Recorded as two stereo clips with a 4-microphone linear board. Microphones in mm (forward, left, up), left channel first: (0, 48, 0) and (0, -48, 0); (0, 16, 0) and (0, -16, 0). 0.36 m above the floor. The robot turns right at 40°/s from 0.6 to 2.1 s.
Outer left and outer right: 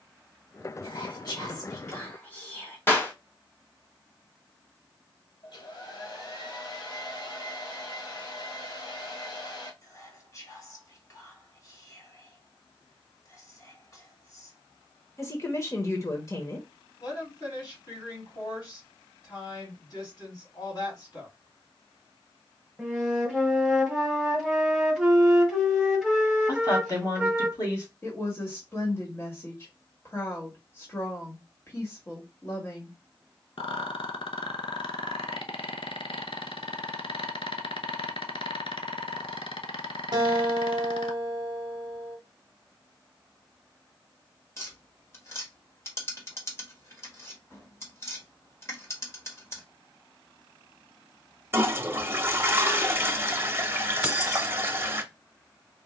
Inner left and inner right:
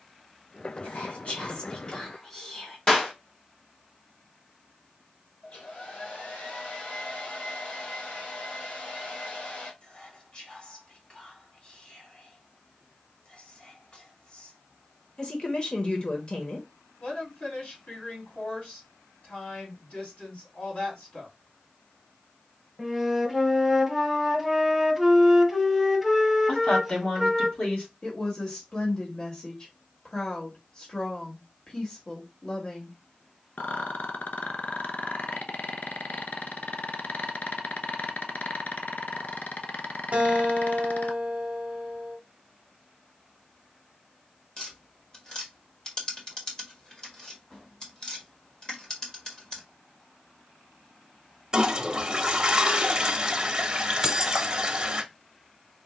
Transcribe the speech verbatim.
You have just begun here. You have just begun hearing the sentence. Has he commissioned you to obtain it? Let him finish figuring course, time, distance, all that stuff. I thought they wanted to please. It was a splendid message. Proud, strong, peaceful, loving.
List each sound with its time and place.
0.8 s whispering: 105° left, 2 m; by 2.8 s 155° left, 2 m
2.9 s a clap: 25° left (ahead or behind), 1.8 m
5.4 s a hair dryer: 55° left (ahead or behind), 1.3 m
9.8 s whispering: 40° left (ahead or behind), 1.3 m
15.2 s a woman speaking: 35° left (ahead or behind), 1.0 m
17.0 s a woman speaking: 50° left (ahead or behind), 3 m
22.8 s a flute: 5° left (ahead or behind), 1.5 m
26.5 s a woman speaking: 45° left (ahead or behind), 3 m
28.0 s a woman speaking: 30° left (ahead or behind), 1.6 m
33.6 s a rattle: 75° left (ahead or behind), 0.7 m
40.1 s a guitar: 55° right (ahead or behind), 1.0 m
44.6 s tapping: 30° left (ahead or behind), 1.5 m
51.5 s a toilet flushing: 25° right (ahead or behind), 0.7 m
54.0 s keys jangling: 15° right (ahead or behind), 0.9 m